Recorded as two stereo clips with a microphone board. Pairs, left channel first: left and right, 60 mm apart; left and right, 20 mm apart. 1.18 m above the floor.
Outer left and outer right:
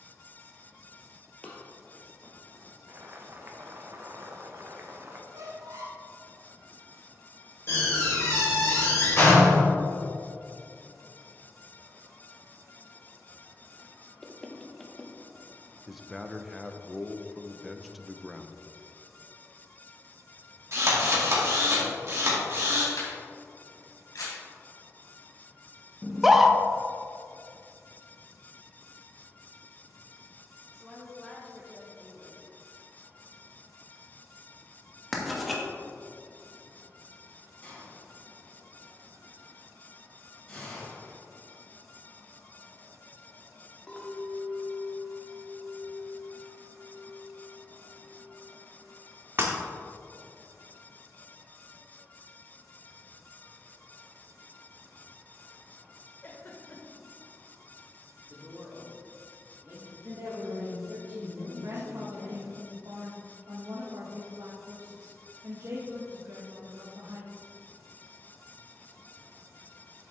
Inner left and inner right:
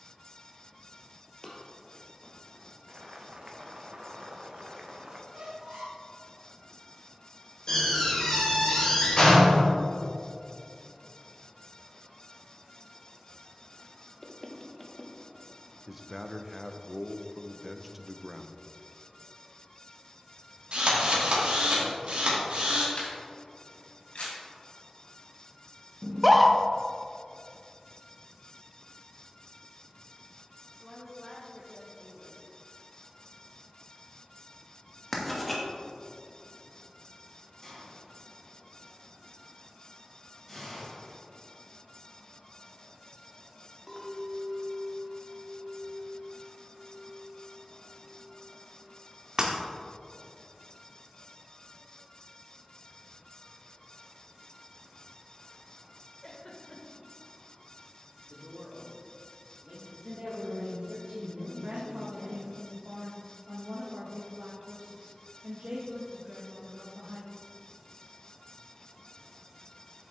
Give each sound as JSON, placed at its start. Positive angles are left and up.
{"t": 1.4, "sound": "running footsteps", "side_deg": 20, "distance_m": 1.6}
{"t": 2.9, "sound": "boiling", "side_deg": -40, "distance_m": 0.9}
{"t": 5.3, "sound": "a squeak", "side_deg": -65, "distance_m": 1.2}
{"t": 7.7, "sound": "a door slam", "side_deg": 45, "distance_m": 3.0}
{"t": 14.2, "sound": "knocking", "side_deg": 5, "distance_m": 0.9}
{"t": 15.9, "sound": "a man speaking", "side_deg": -5, "distance_m": 0.6}
{"t": 20.7, "sound": "a drill", "side_deg": -55, "distance_m": 2.5}
{"t": 22.9, "sound": "a camera shutter", "side_deg": 70, "distance_m": 3.0}
{"t": 26.0, "sound": "a scream", "side_deg": 0, "distance_m": 0.7}
{"t": 30.7, "sound": "a woman speaking", "side_deg": 0, "distance_m": 1.1}
{"t": 35.1, "sound": "writing", "side_deg": 0, "distance_m": 1.3}
{"t": 37.6, "sound": "a hiss", "side_deg": 25, "distance_m": 3.0}
{"t": 43.9, "sound": "a clink", "side_deg": 15, "distance_m": 1.4}
{"t": 49.4, "sound": "breaking glass", "side_deg": -40, "distance_m": 1.1}
{"t": 56.2, "sound": "a giggle", "side_deg": 30, "distance_m": 1.0}
{"t": 58.3, "sound": "a man speaking", "side_deg": -40, "distance_m": 2.5}
{"t": 60.0, "sound": "a woman speaking", "side_deg": -55, "distance_m": 2.0}
{"t": 61.6, "sound": "a woman speaking", "side_deg": -85, "distance_m": 1.3}